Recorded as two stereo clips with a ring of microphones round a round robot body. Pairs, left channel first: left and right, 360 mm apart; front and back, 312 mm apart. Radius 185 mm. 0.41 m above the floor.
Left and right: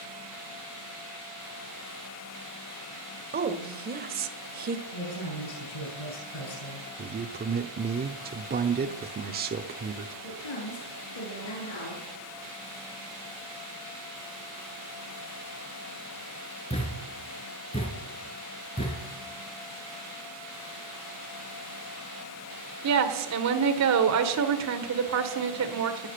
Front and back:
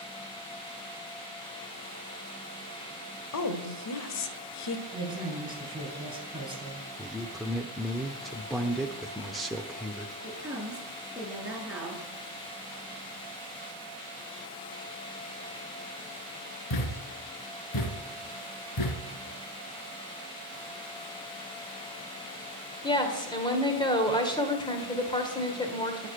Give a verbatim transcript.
Oh, yes. He... Will you permit me to bind it with my silk handle? Yes, and when they go, I shall return to the parsonage at Morton.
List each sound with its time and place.
3.3 s a woman speaking: 30° right, 1.4 m
4.9 s a woman speaking: 105° left, 8 m
7.0 s a man speaking: 90° right, 0.8 m
10.2 s a woman speaking: 95° left, 6 m
16.7 s a thud: 15° left, 2.5 m
22.8 s a woman speaking: 70° right, 1.8 m